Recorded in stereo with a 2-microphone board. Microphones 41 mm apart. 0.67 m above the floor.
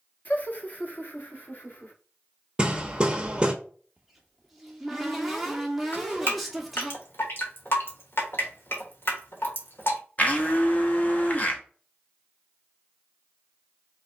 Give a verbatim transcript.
Meine Stift hat.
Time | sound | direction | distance
0.2 | laughter | 40° left (ahead or behind) | 1.0 m
2.6 | hammering | 20° right (ahead or behind) | 0.8 m
4.0 | a cupboard door | centre (ahead or behind) | 0.9 m
5.9 | dripping | 65° left (ahead or behind) | 1.5 m
10.2 | a blender | 40° left (ahead or behind) | 0.9 m